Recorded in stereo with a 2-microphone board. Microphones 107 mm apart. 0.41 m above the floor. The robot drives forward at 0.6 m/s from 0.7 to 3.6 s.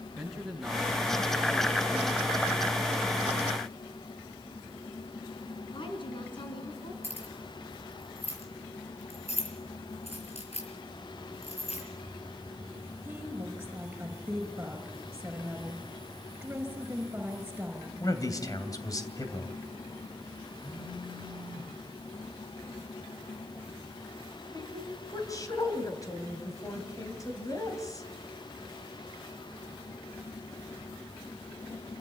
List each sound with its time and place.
0.1 s a man speaking: 5° right (ahead or behind), 3.5 m
5.7 s a woman speaking: 50° left (ahead or behind), 4 m
7.0 s keys jangling: 85° left, 6 m
13.1 s a woman speaking: 15° right (ahead or behind), 5.5 m
18.0 s a man speaking: 35° left (ahead or behind), 3 m
20.6 s a phone buzzing: 70° left (ahead or behind), 9 m
24.5 s a woman speaking: 35° left (ahead or behind), 3 m